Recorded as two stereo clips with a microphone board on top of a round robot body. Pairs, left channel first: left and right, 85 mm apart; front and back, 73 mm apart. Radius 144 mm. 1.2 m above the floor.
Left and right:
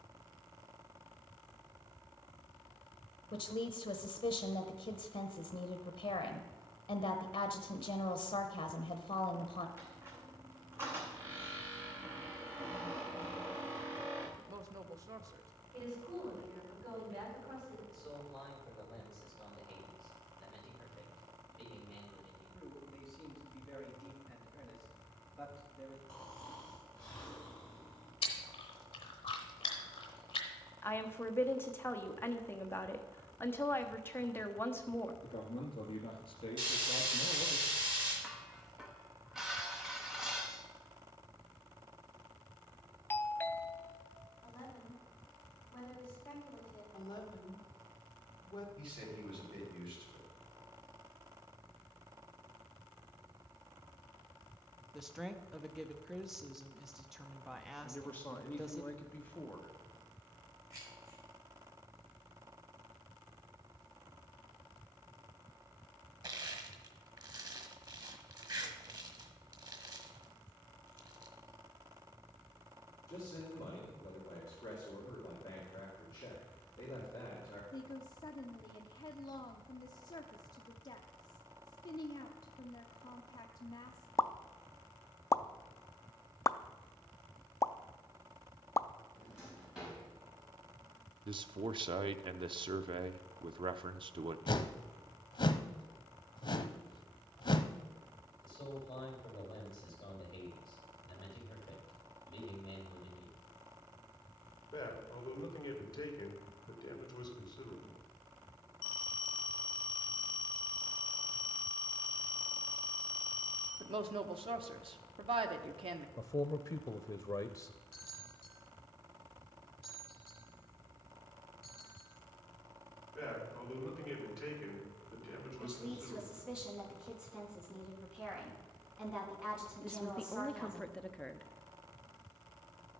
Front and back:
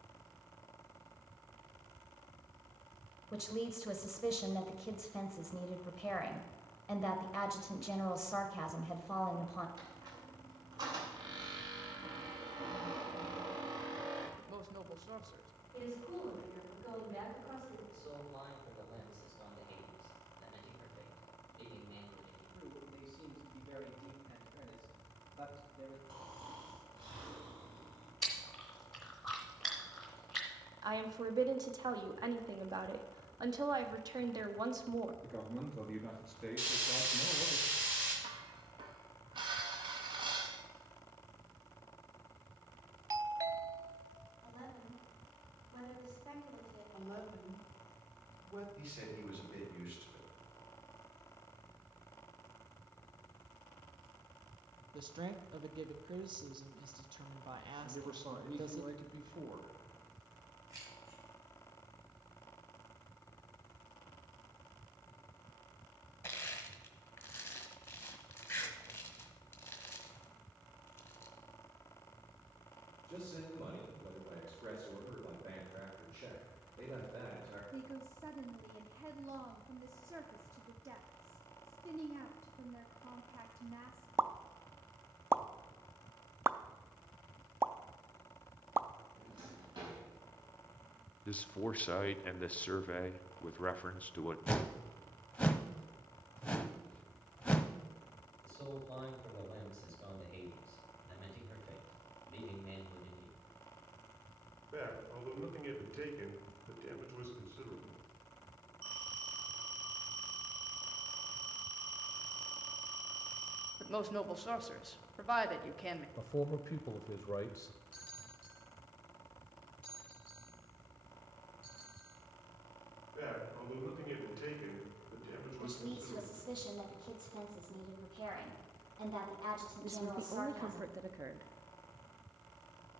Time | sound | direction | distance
3.3 | a woman speaking | 95° left | 0.9 m
9.8 | a squeak | 155° right | 0.8 m
14.4 | a woman speaking | 140° right | 0.6 m
15.7 | a woman speaking | 125° right | 6 m
17.9 | a man speaking | 175° right | 5.5 m
22.5 | a man speaking | 175° right | 3 m
26.1 | snoring | 170° left | 2.5 m
28.2 | chewing | 85° left | 0.7 m
30.8 | a woman speaking | 155° left | 1.1 m
35.2 | a man speaking | 100° left | 2.5 m
36.6 | frying | 115° right | 5.5 m
38.2 | dishes clattering | 175° right | 0.9 m
43.1 | a doorbell | 150° left | 0.6 m
44.4 | a woman speaking | 155° left | 3.5 m
46.9 | a woman speaking | 125° left | 2 m
48.8 | a man speaking | 115° right | 4 m
54.9 | a woman speaking | 175° right | 0.6 m
57.8 | a man speaking | 160° left | 1.3 m
60.7 | keys jangling | 140° right | 4 m
66.2 | crushing | 60° right | 1.5 m
73.1 | a man speaking | 150° left | 2.5 m
77.7 | a woman speaking | 125° left | 0.6 m
84.2 | a pop | 130° left | 0.5 m
89.2 | a drawer | 175° right | 5.5 m
91.2 | a man speaking | 70° right | 0.6 m
94.5 | a whoosh | 75° left | 0.8 m
98.4 | a man speaking | 130° left | 3 m
104.7 | a man speaking | 125° left | 2 m
108.8 | a phone ringing | 65° left | 0.7 m
113.8 | a woman speaking | 90° right | 0.8 m
116.2 | a man speaking | 50° left | 0.6 m
117.9 | a bell | 70° left | 1.1 m
123.2 | a man speaking | 175° right | 4.5 m
125.6 | a woman speaking | 170° right | 3 m
129.8 | a woman speaking | 165° left | 0.6 m